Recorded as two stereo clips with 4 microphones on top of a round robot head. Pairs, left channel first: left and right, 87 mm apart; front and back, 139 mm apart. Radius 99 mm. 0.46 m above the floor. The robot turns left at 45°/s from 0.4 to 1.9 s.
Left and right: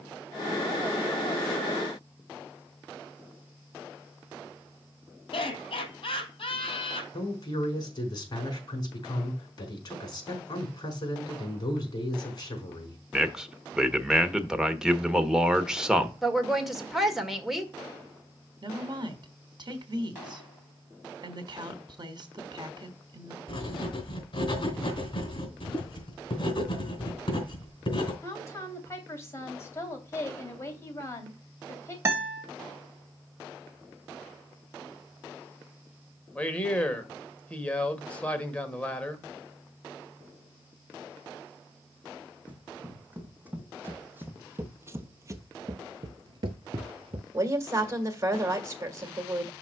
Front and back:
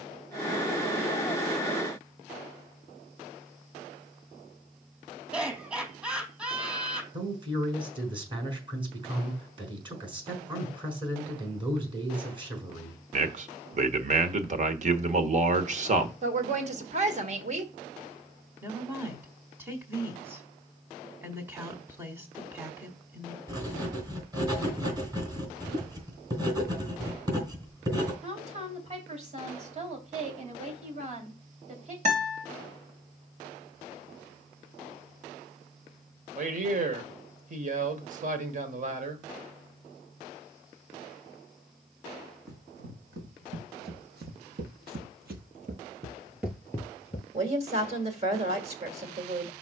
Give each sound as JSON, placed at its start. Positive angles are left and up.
{"t": 5.3, "sound": "laughter", "azimuth_deg": 100, "distance_m": 4.0}
{"t": 7.1, "sound": "a man speaking", "azimuth_deg": 125, "distance_m": 4.5}
{"t": 13.1, "sound": "a man speaking", "azimuth_deg": -170, "distance_m": 1.2}
{"t": 16.2, "sound": "a woman speaking", "azimuth_deg": -175, "distance_m": 1.9}
{"t": 18.6, "sound": "a woman speaking", "azimuth_deg": -110, "distance_m": 1.5}
{"t": 23.5, "sound": "writing", "azimuth_deg": 120, "distance_m": 3.0}
{"t": 28.2, "sound": "a woman speaking", "azimuth_deg": 145, "distance_m": 3.0}
{"t": 32.0, "sound": "a guitar", "azimuth_deg": -150, "distance_m": 3.0}
{"t": 36.4, "sound": "a man speaking", "azimuth_deg": 165, "distance_m": 1.7}
{"t": 42.5, "sound": "running footsteps", "azimuth_deg": -165, "distance_m": 2.0}
{"t": 47.3, "sound": "a woman speaking", "azimuth_deg": -145, "distance_m": 2.0}